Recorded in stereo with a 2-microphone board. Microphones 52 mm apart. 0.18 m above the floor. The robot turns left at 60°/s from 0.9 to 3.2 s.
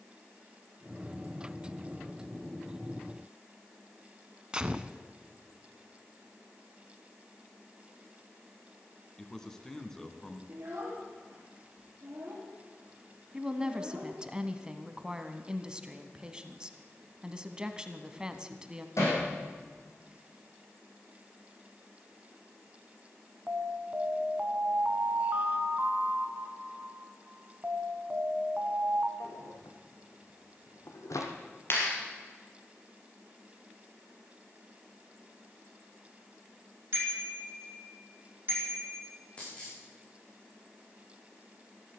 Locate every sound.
4.5 s a gunshot: 15° right (ahead or behind), 0.6 m
9.2 s a man speaking: 10° left (ahead or behind), 1.6 m
10.5 s a child speaking: 50° right (ahead or behind), 3.5 m
13.3 s a woman speaking: 15° right (ahead or behind), 1.1 m
19.0 s hammering: 75° left (ahead or behind), 7.5 m
23.5 s an alarm: 25° right (ahead or behind), 1.5 m
29.2 s a drawer: 80° left, 1.8 m
31.7 s a clap: 50° left (ahead or behind), 4 m
36.9 s a bicycle bell: 40° right (ahead or behind), 5 m
39.4 s a dropped coin: 25° left (ahead or behind), 8.5 m